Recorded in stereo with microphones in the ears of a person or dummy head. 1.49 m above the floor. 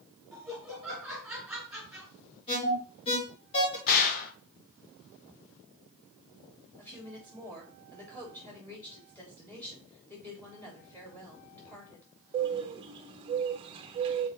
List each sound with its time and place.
0.3 s laughter: centre (ahead or behind), 4 m
2.5 s an alarm: 30° left (ahead or behind), 5 m
3.9 s a gunshot: 45° left (ahead or behind), 1.2 m
6.8 s a woman speaking: 10° left (ahead or behind), 3.5 m
12.3 s a bird: 25° right (ahead or behind), 0.9 m